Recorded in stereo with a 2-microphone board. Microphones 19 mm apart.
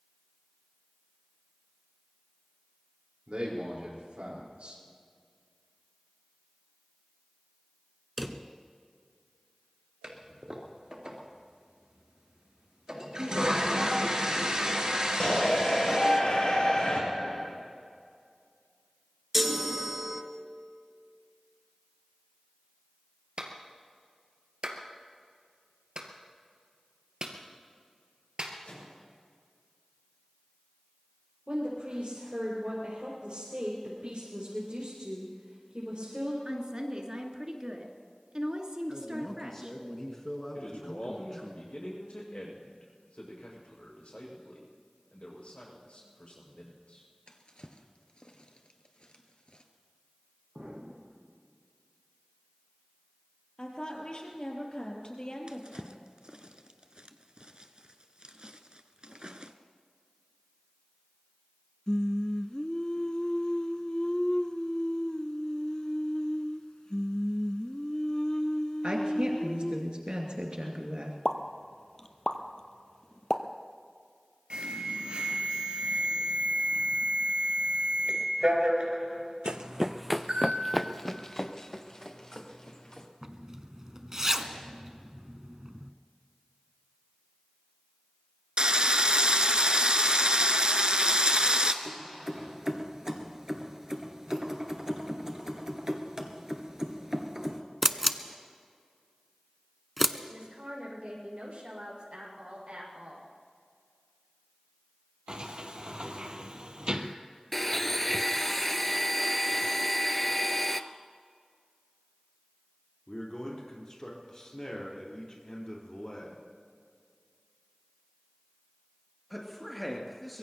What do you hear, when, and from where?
3.3 s a man speaking: 70° right (ahead or behind), 6 m
8.2 s a drawer: 5° left (ahead or behind), 1.1 m
10.0 s a toilet flushing: 40° right (ahead or behind), 2.5 m
15.2 s a shout: 60° left (ahead or behind), 7.5 m
19.3 s a chime: 10° right (ahead or behind), 2.5 m
23.4 s a clap: 55° right (ahead or behind), 2 m
28.6 s a microwave: 70° left (ahead or behind), 7 m
31.5 s a woman speaking: 70° right (ahead or behind), 4.5 m
36.5 s a woman speaking: 40° right (ahead or behind), 2.5 m
38.9 s a man speaking: 25° left (ahead or behind), 1.7 m
40.5 s a man speaking: 75° left (ahead or behind), 7 m
47.3 s a drawer: 65° left (ahead or behind), 1.6 m
50.5 s an explosion: 50° right (ahead or behind), 4 m
53.6 s a woman speaking: 50° left (ahead or behind), 3.5 m
55.5 s a drawer: 50° right (ahead or behind), 0.8 m
61.9 s singing: 40° left (ahead or behind), 0.6 m
68.8 s a woman speaking: 55° right (ahead or behind), 2.5 m
71.2 s a pop: 35° left (ahead or behind), 1.1 m
74.5 s an alarm: 65° right (ahead or behind), 4 m
79.5 s running footsteps: 55° right (ahead or behind), 0.5 m; by 83.1 s 30° left (ahead or behind), 2.5 m
83.2 s a zipper: 25° right (ahead or behind), 0.9 m
88.6 s a drill: 55° right (ahead or behind), 0.8 m
91.8 s keys jangling: 25° right (ahead or behind), 1.5 m
97.8 s a camera shutter: 5° right (ahead or behind), 0.7 m
100.3 s a woman speaking: 75° right (ahead or behind), 6 m
105.3 s a sliding door: 50° right (ahead or behind), 1.1 m
107.5 s a blender: 15° left (ahead or behind), 0.7 m
113.1 s a man speaking: 35° left (ahead or behind), 4 m
119.3 s a man speaking: centre (ahead or behind), 3 m